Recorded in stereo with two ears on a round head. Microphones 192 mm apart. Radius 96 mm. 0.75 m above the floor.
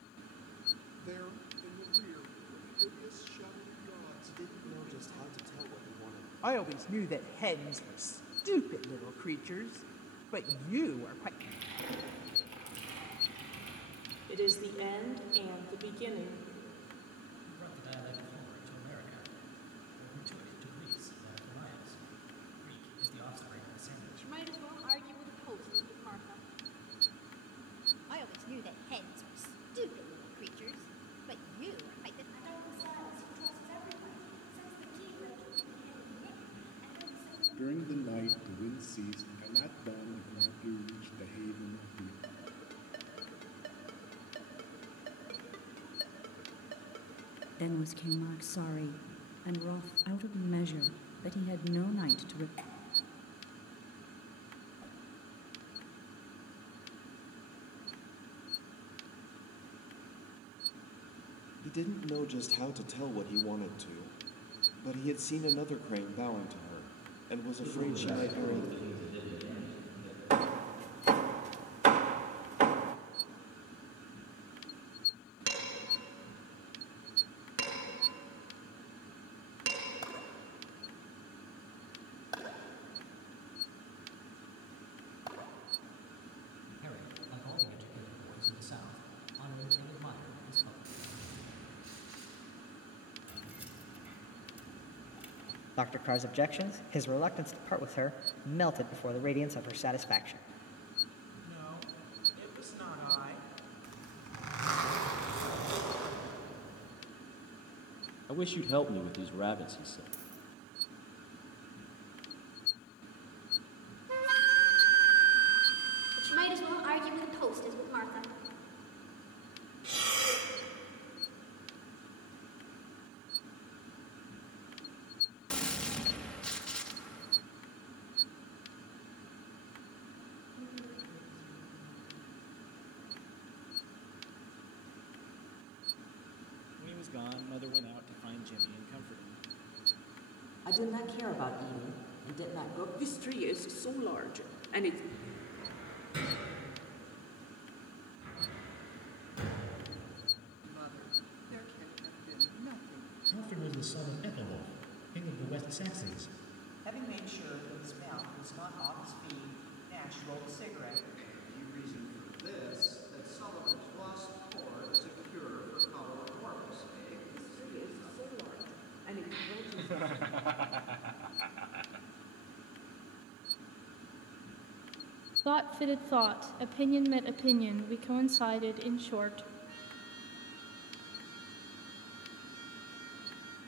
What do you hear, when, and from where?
1.0 s a woman speaking: 35° right (ahead or behind), 0.9 m; by 5.3 s 50° right (ahead or behind), 3.5 m
4.3 s a man speaking: 15° right (ahead or behind), 2.5 m
6.4 s a woman speaking: 10° left (ahead or behind), 0.6 m
11.4 s typing on a keyboard: 80° right, 8 m
14.3 s a woman speaking: 25° right (ahead or behind), 2.5 m
17.5 s a man speaking: 60° right (ahead or behind), 4.5 m
24.1 s a woman speaking: 5° right (ahead or behind), 2.5 m
28.1 s a woman speaking: 35° right (ahead or behind), 0.9 m
32.3 s a woman speaking: 45° right (ahead or behind), 6 m
37.6 s a man speaking: 40° left (ahead or behind), 1.2 m
42.2 s a ringtone: 55° right (ahead or behind), 2.5 m
47.6 s a woman speaking: 50° left (ahead or behind), 0.8 m
52.6 s dripping: 10° left (ahead or behind), 2 m
54.8 s a whoosh: 10° right (ahead or behind), 1.7 m
61.6 s a man speaking: 30° left (ahead or behind), 1.0 m
67.6 s a man speaking: 40° right (ahead or behind), 8 m
70.3 s hammering: 35° right (ahead or behind), 0.5 m
75.5 s dishes clattering: 60° right (ahead or behind), 5.5 m
80.0 s chopping: 20° right (ahead or behind), 5 m
86.8 s a man speaking: 80° right, 4.5 m
90.8 s a gunshot: 65° right (ahead or behind), 7.5 m
93.3 s keys jangling: 10° right (ahead or behind), 2.5 m
95.8 s a man speaking: 30° left (ahead or behind), 0.7 m
101.4 s a woman speaking: 65° right (ahead or behind), 3.5 m
103.8 s a zipper: 75° right (ahead or behind), 5 m
108.3 s a man speaking: 25° left (ahead or behind), 0.8 m
110.1 s a dropped coin: 35° right (ahead or behind), 2 m
114.1 s a flute: 80° right, 0.8 m
116.2 s a woman speaking: 60° right (ahead or behind), 3.5 m
119.8 s breathing: 25° right (ahead or behind), 2.5 m
125.5 s a gunshot: 5° left (ahead or behind), 1.1 m
130.6 s a woman speaking: 70° right (ahead or behind), 5.5 m
136.8 s a man speaking: 40° right (ahead or behind), 0.8 m
140.7 s a woman speaking: 15° left (ahead or behind), 2.5 m
143.0 s a woman speaking: 45° left (ahead or behind), 1.5 m
145.1 s a cupboard door: 25° right (ahead or behind), 9 m
150.6 s a woman speaking: 60° right (ahead or behind), 1.7 m
153.3 s a man speaking: 30° left (ahead or behind), 3.5 m
156.8 s a man speaking: 15° right (ahead or behind), 3 m
161.2 s a man speaking: centre (ahead or behind), 7.5 m
167.3 s a woman speaking: 15° right (ahead or behind), 2.5 m
169.3 s laughter: 55° right (ahead or behind), 0.9 m
175.4 s a woman speaking: 30° right (ahead or behind), 0.7 m
179.7 s a trumpet: 20° right (ahead or behind), 3 m